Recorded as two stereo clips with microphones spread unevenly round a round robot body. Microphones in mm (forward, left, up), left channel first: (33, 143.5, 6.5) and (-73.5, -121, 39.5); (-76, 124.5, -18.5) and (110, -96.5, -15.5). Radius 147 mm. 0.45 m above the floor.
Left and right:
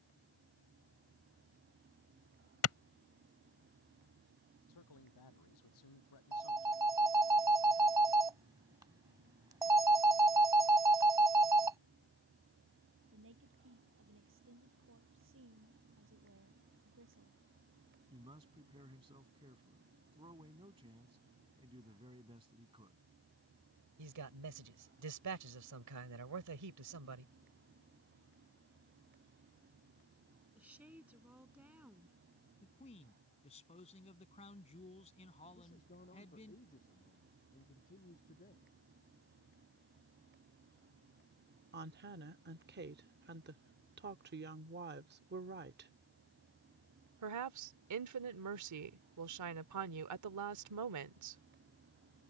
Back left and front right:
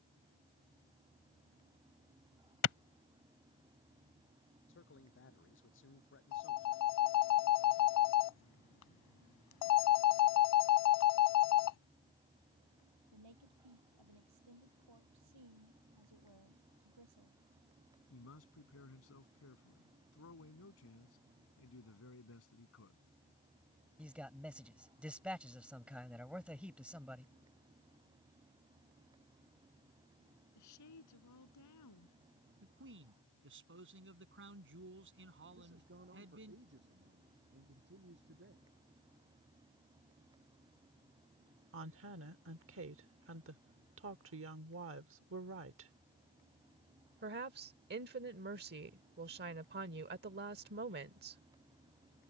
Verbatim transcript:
Circling batteries would soon threaten some. The naked feet of an extended corpse seem, as it were, to bristle. He must prepare himself carefully, throw away no chance, and do the very best that he could. He's got messages, dispatches of some kind that are worth a heap to somebody. The shades are all down. The Queen, disposing of the crown jewels in Holland, this has gone on had for been ages and continues today. Aunt Hannah and Kate and the Talk to Young Wives were right. Perhaps infinite mercy will shine upon you at the last moment.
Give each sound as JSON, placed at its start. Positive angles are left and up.
{"t": 2.6, "sound": "a clap", "azimuth_deg": 100}
{"t": 4.7, "sound": "a man speaking", "azimuth_deg": 80}
{"t": 6.3, "sound": "a phone ringing", "azimuth_deg": 170}
{"t": 13.1, "sound": "a woman speaking", "azimuth_deg": -60}
{"t": 18.1, "sound": "a man speaking", "azimuth_deg": 175}
{"t": 24.0, "sound": "a man speaking", "azimuth_deg": -135}
{"t": 30.6, "sound": "a woman speaking", "azimuth_deg": 165}
{"t": 32.6, "sound": "a man speaking", "azimuth_deg": 0}
{"t": 35.5, "sound": "a man speaking", "azimuth_deg": 5}
{"t": 41.7, "sound": "a woman speaking", "azimuth_deg": -65}
{"t": 47.2, "sound": "a woman speaking", "azimuth_deg": -100}